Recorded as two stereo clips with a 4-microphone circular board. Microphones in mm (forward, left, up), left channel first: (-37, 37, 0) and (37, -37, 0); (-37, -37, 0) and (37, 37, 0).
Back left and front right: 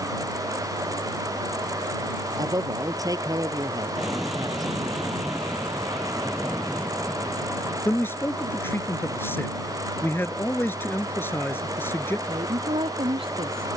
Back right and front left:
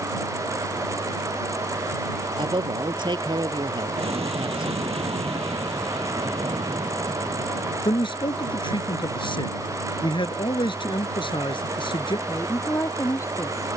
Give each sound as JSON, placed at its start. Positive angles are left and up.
{"t": 2.4, "sound": "a man speaking", "azimuth_deg": 10}
{"t": 4.0, "sound": "an explosion", "azimuth_deg": 45}
{"t": 7.8, "sound": "a man speaking", "azimuth_deg": -160}
{"t": 12.3, "sound": "a woman speaking", "azimuth_deg": -70}